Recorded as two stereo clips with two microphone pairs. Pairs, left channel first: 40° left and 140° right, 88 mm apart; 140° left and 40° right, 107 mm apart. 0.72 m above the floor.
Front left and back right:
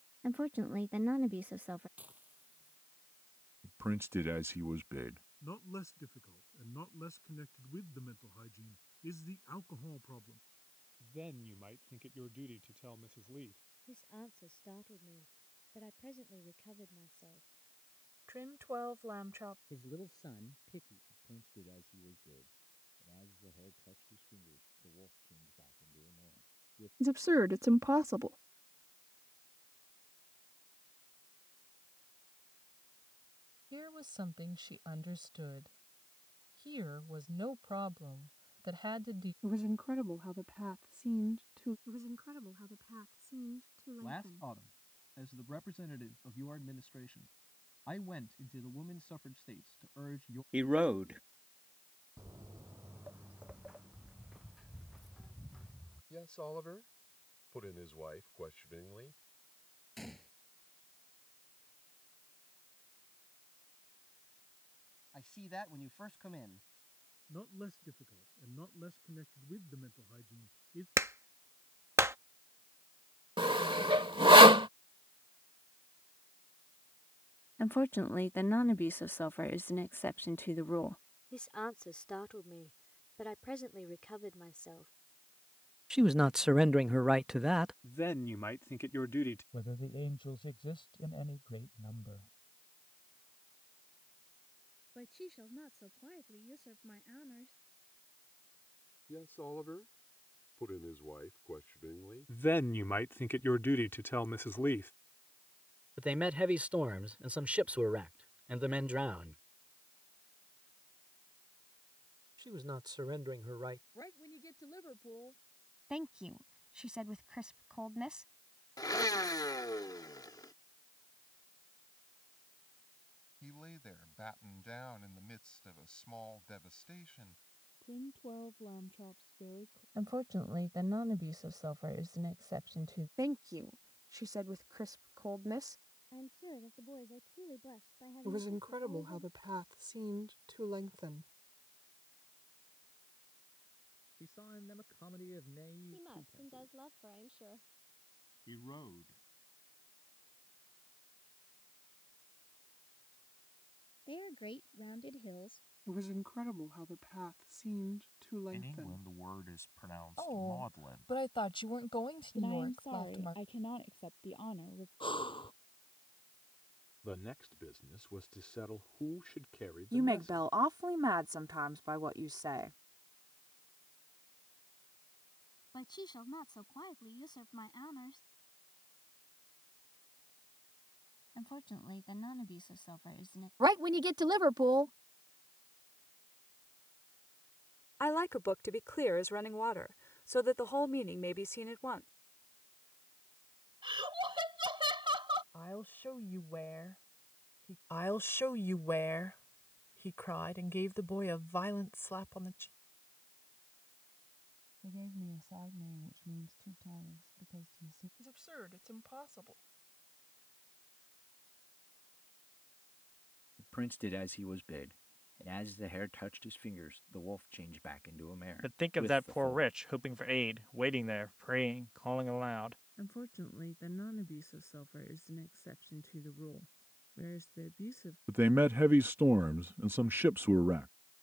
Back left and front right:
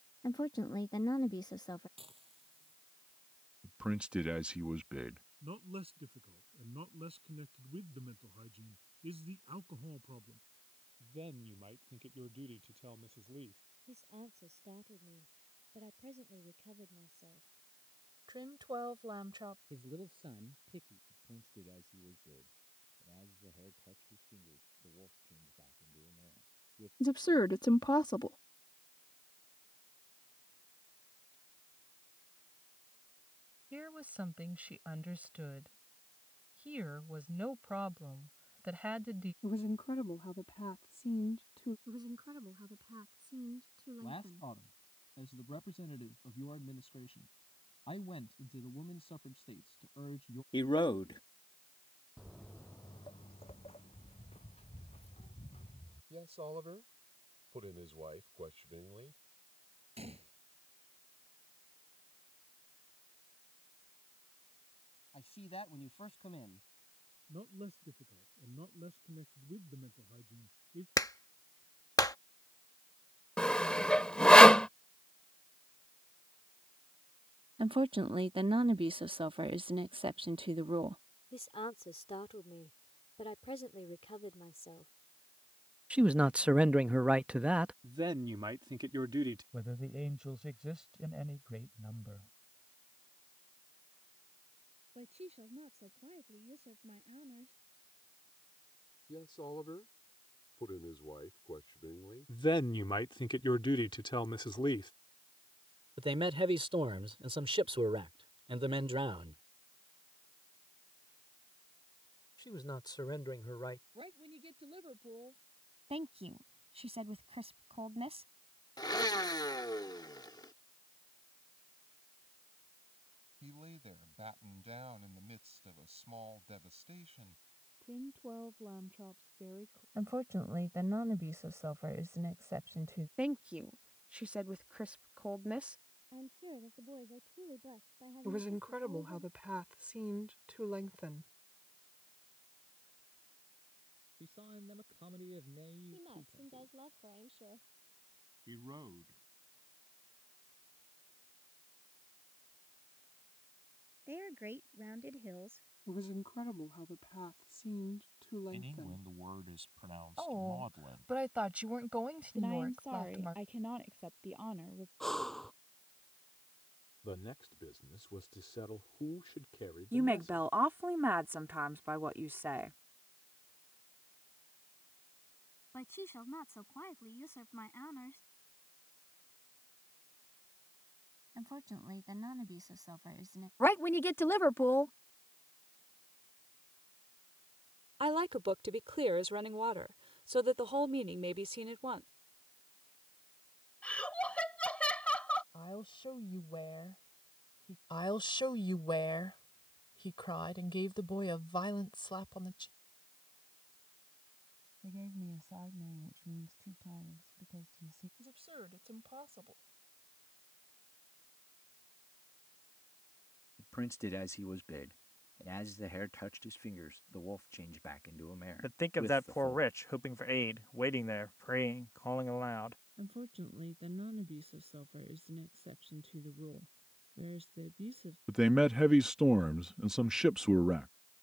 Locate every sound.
0.2 s a woman speaking: 160° left
2.0 s dishes clattering: 70° right
3.6 s a man speaking: 110° right
5.4 s a man speaking: 15° right
11.0 s a man speaking: 65° right
13.9 s a woman speaking: 40° right
18.3 s a woman speaking: 85° right
19.7 s a man speaking: 5° right
21.1 s a man speaking: 20° left
27.0 s a woman speaking: 175° left
33.7 s a woman speaking: 115° right
39.4 s a woman speaking: 145° left
41.9 s a woman speaking: 90° right
44.0 s a man speaking: 115° left
50.5 s a man speaking: 150° left
52.2 s footsteps: 115° right; by 56.0 s 125° left
56.1 s a man speaking: 40° right
60.0 s a gunshot: 50° right
65.1 s a man speaking: 120° left
67.3 s a man speaking: 50° right
71.0 s a clap: straight behind
73.4 s sawing: 135° right
77.6 s a woman speaking: 25° right
81.3 s a woman speaking: 115° left
85.9 s a man speaking: 80° right
87.8 s a man speaking: 10° right
89.5 s a man speaking: 45° left
95.0 s a woman speaking: 50° right
99.1 s a man speaking: 105° left
102.3 s a man speaking: 100° left
106.0 s a man speaking: 70° right
112.4 s a man speaking: 170° right
114.0 s a woman speaking: 10° right
115.9 s a woman speaking: 60° right
118.8 s a blender: 85° left
123.4 s a man speaking: 40° right
127.8 s a woman speaking: 35° left
129.9 s a woman speaking: 105° right
133.2 s a woman speaking: 115° right
136.1 s a woman speaking: straight ahead
138.2 s a woman speaking: 115° right
144.2 s a man speaking: 15° right
145.9 s a woman speaking: 65° right
148.5 s a man speaking: 5° left
154.1 s a woman speaking: 30° left
155.9 s a woman speaking: 135° left
158.5 s a man speaking: 20° right
160.2 s a woman speaking: 35° left
162.3 s a woman speaking: 40° left
165.0 s breathing: 55° left
167.0 s a man speaking: 115° left
169.9 s a woman speaking: 110° right
175.7 s a woman speaking: 70° left
181.3 s a woman speaking: 15° left
183.6 s a woman speaking: 155° right
188.0 s a woman speaking: 20° right
193.8 s laughter: 140° right
195.5 s a woman speaking: 105° left
197.9 s a woman speaking: 100° left
204.8 s a woman speaking: 100° right
208.2 s a woman speaking: 60° right
213.6 s a man speaking: 90° left
218.6 s a man speaking: 155° left
223.0 s a woman speaking: 20° right
228.3 s a man speaking: 115° right